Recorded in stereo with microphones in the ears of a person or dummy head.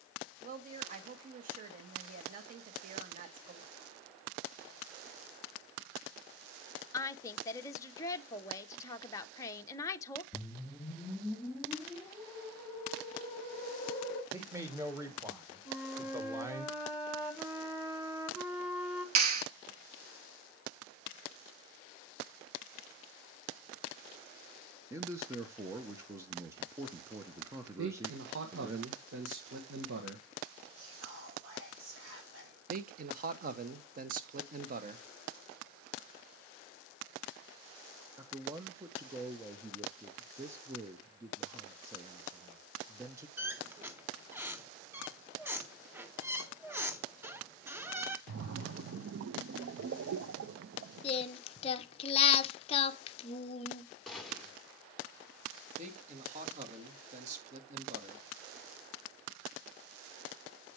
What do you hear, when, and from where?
0.4 s a woman speaking: 40° right (ahead or behind), 1.4 m
6.9 s a woman speaking: 15° left (ahead or behind), 0.7 m
10.3 s a whoosh: 10° left (ahead or behind), 2.5 m
14.3 s a man speaking: 10° right (ahead or behind), 1.3 m
15.7 s a flute: 5° right (ahead or behind), 1.3 m
19.1 s a clap: 45° right (ahead or behind), 1.0 m
24.9 s a man speaking: 20° right (ahead or behind), 0.8 m
27.8 s a man speaking: 75° right (ahead or behind), 1.4 m
30.8 s whispering: 80° right, 6 m
32.7 s a man speaking: 40° right (ahead or behind), 0.8 m
38.2 s a man speaking: 20° right (ahead or behind), 0.7 m
43.4 s a squeak: 10° right (ahead or behind), 0.6 m
48.3 s a splash: 60° right (ahead or behind), 0.5 m
51.0 s singing: 30° left (ahead or behind), 0.6 m
54.1 s a gunshot: 5° right (ahead or behind), 1.7 m
55.8 s a man speaking: 50° right (ahead or behind), 1.8 m